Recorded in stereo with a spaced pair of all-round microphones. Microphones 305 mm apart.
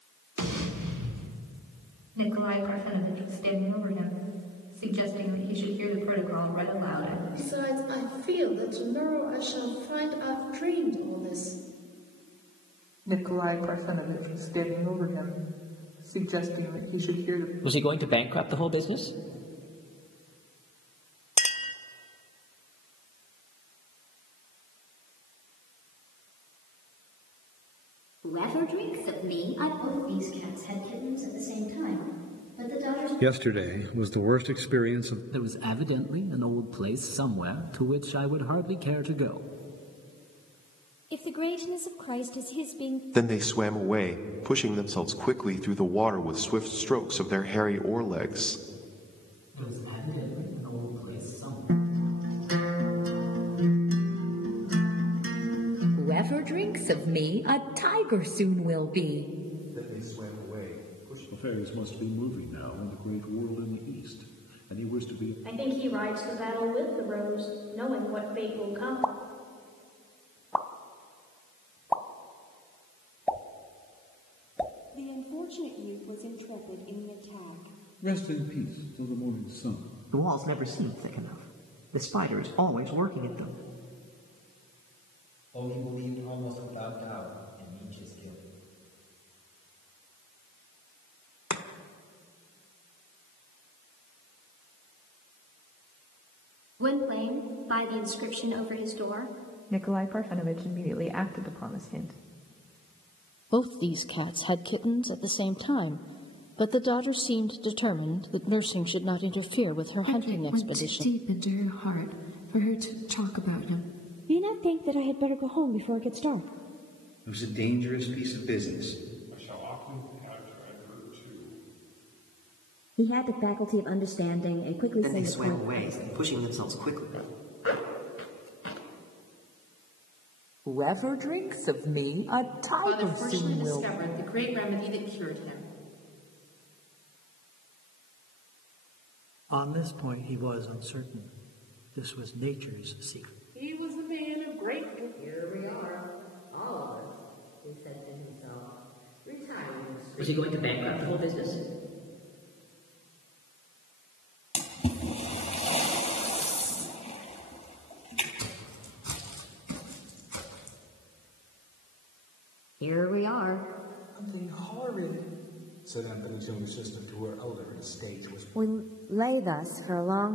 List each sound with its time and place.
0.4 s an explosion: 85° right, 2.5 m
2.1 s a woman speaking: 85° right, 5 m
7.3 s a woman speaking: 35° right (ahead or behind), 3.5 m
13.1 s a woman speaking: 10° right (ahead or behind), 3 m
17.6 s a man speaking: 20° left (ahead or behind), 1.1 m
21.4 s a clink: 25° left (ahead or behind), 1.0 m
28.2 s a woman speaking: 55° left (ahead or behind), 2.5 m
29.8 s a woman speaking: 25° right (ahead or behind), 7.5 m
33.2 s a man speaking: 35° right (ahead or behind), 0.6 m
35.3 s a man speaking: 60° right (ahead or behind), 0.7 m
41.1 s a woman speaking: 20° left (ahead or behind), 0.9 m
43.1 s a man speaking: 5° left (ahead or behind), 1.2 m
49.5 s a man speaking: 75° left (ahead or behind), 7.5 m
51.7 s a guitar: 45° right (ahead or behind), 2.5 m
56.0 s a woman speaking: 30° right (ahead or behind), 1.1 m
59.8 s a man speaking: 10° right (ahead or behind), 4 m
61.3 s a man speaking: 55° left (ahead or behind), 1.6 m
65.5 s a woman speaking: 5° right (ahead or behind), 5 m
69.0 s a pop: 5° left (ahead or behind), 1.4 m
74.9 s a woman speaking: 20° left (ahead or behind), 3 m
78.0 s a man speaking: 30° left (ahead or behind), 1.5 m
80.1 s a man speaking: 75° right (ahead or behind), 0.8 m
85.5 s a man speaking: 25° left (ahead or behind), 7.5 m
91.5 s chopping: 65° left (ahead or behind), 1.4 m
96.8 s a woman speaking: 45° right (ahead or behind), 2.5 m
99.7 s a woman speaking: centre (ahead or behind), 1.2 m
103.5 s a woman speaking: 15° left (ahead or behind), 0.5 m
110.0 s a woman speaking: 75° left (ahead or behind), 1.4 m
114.3 s a woman speaking: 20° right (ahead or behind), 0.6 m
117.3 s a man speaking: 35° left (ahead or behind), 3.5 m
119.3 s a man speaking: 25° right (ahead or behind), 7.5 m
123.0 s a woman speaking: 35° left (ahead or behind), 0.8 m
125.0 s a man speaking: 85° right, 2 m
127.1 s a zipper: 45° left (ahead or behind), 2 m
130.7 s a woman speaking: 10° right (ahead or behind), 1.2 m
132.8 s a woman speaking: 45° left (ahead or behind), 3.5 m
139.5 s a man speaking: 60° right (ahead or behind), 1.1 m
143.6 s a woman speaking: 30° right (ahead or behind), 3 m
145.2 s a woman speaking: 35° left (ahead or behind), 4 m
150.2 s a man speaking: 45° left (ahead or behind), 3 m
154.6 s a splash: 20° left (ahead or behind), 3 m
158.4 s footsteps: 60° right (ahead or behind), 3 m; by 160.8 s 75° right (ahead or behind), 4 m
162.8 s a woman speaking: 55° left (ahead or behind), 0.9 m
164.2 s a man speaking: 15° left (ahead or behind), 4.5 m
168.6 s a woman speaking: 10° right (ahead or behind), 0.9 m